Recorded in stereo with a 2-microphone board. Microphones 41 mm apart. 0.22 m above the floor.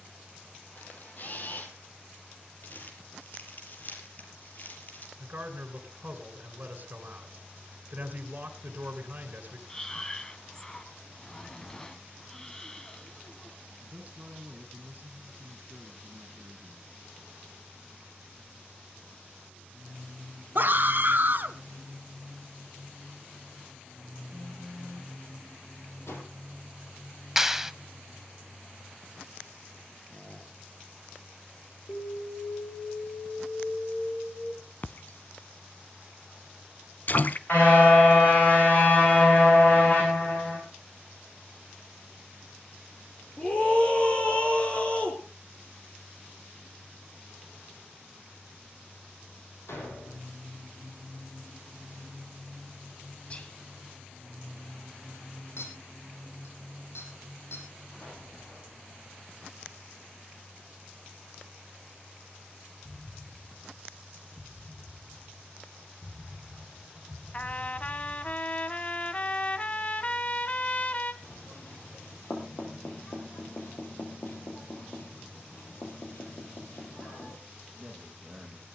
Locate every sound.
0.8 s a camera shutter: 45° left (ahead or behind), 2 m
2.6 s crumpling: 45° left (ahead or behind), 6.5 m
5.2 s a man speaking: 40° right (ahead or behind), 2.5 m
9.7 s breathing: 15° left (ahead or behind), 1.1 m
13.8 s a man speaking: 45° right (ahead or behind), 3.5 m
20.6 s a scream: 50° right (ahead or behind), 1.5 m
24.3 s a phone buzzing: centre (ahead or behind), 2 m
26.1 s a whoosh: 80° left, 5 m
27.4 s a clap: 10° right (ahead or behind), 0.7 m
30.1 s a squeak: 25° left (ahead or behind), 3.5 m
31.9 s an alarm: 70° left (ahead or behind), 4.5 m
34.8 s a splash: 45° left (ahead or behind), 0.7 m
37.5 s a car horn: 45° left (ahead or behind), 8 m
43.4 s a scream: 30° left (ahead or behind), 3.5 m
49.7 s a door slam: 80° left, 6 m
53.3 s whispering: 30° left (ahead or behind), 1.8 m
55.6 s a clink: 80° left, 6.5 m
57.9 s an explosion: 30° left (ahead or behind), 9 m
62.9 s an explosion: 55° left (ahead or behind), 3 m
67.3 s a trumpet: 35° left (ahead or behind), 0.9 m
71.2 s knocking: 70° left (ahead or behind), 4.5 m
77.7 s a man speaking: 5° right (ahead or behind), 6 m